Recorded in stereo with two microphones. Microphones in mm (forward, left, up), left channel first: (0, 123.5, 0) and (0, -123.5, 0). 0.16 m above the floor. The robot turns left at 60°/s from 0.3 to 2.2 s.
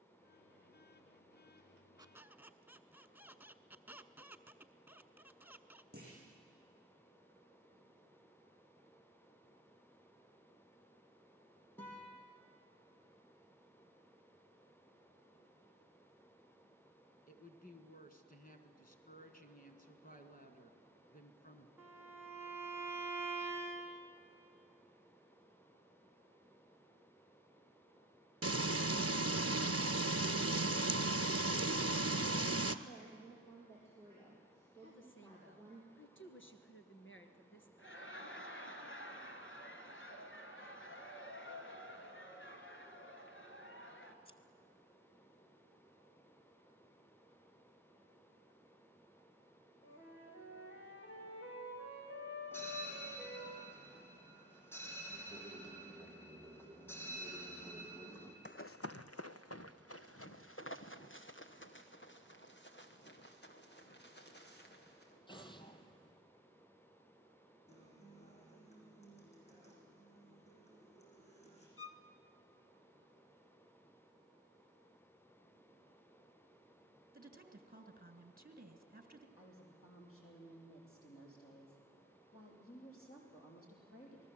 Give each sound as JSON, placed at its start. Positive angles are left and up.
{"t": 2.0, "sound": "a squeak", "side_deg": -20, "distance_m": 0.7}
{"t": 5.9, "sound": "a clunk", "side_deg": -40, "distance_m": 8.5}
{"t": 11.8, "sound": "a guitar", "side_deg": 5, "distance_m": 6.0}
{"t": 17.3, "sound": "a woman speaking", "side_deg": 35, "distance_m": 1.7}
{"t": 21.8, "sound": "a violin", "side_deg": -10, "distance_m": 2.5}
{"t": 28.4, "sound": "frying", "side_deg": -75, "distance_m": 0.9}
{"t": 32.9, "sound": "a woman speaking", "side_deg": 10, "distance_m": 5.0}
{"t": 34.8, "sound": "a woman speaking", "side_deg": 55, "distance_m": 2.5}
{"t": 37.8, "sound": "laughter", "side_deg": 55, "distance_m": 2.5}
{"t": 44.2, "sound": "scissors", "side_deg": 25, "distance_m": 0.9}
{"t": 49.8, "sound": "a flute", "side_deg": 50, "distance_m": 7.0}
{"t": 52.5, "sound": "a bell", "side_deg": 10, "distance_m": 3.5}
{"t": 58.5, "sound": "running footsteps", "side_deg": 50, "distance_m": 0.6}
{"t": 65.3, "sound": "an explosion", "side_deg": 20, "distance_m": 1.6}
{"t": 67.7, "sound": "a guitar", "side_deg": 25, "distance_m": 6.0}
{"t": 71.8, "sound": "a violin", "side_deg": 70, "distance_m": 1.1}
{"t": 77.1, "sound": "a woman speaking", "side_deg": -40, "distance_m": 2.0}
{"t": 79.4, "sound": "a woman speaking", "side_deg": 65, "distance_m": 6.0}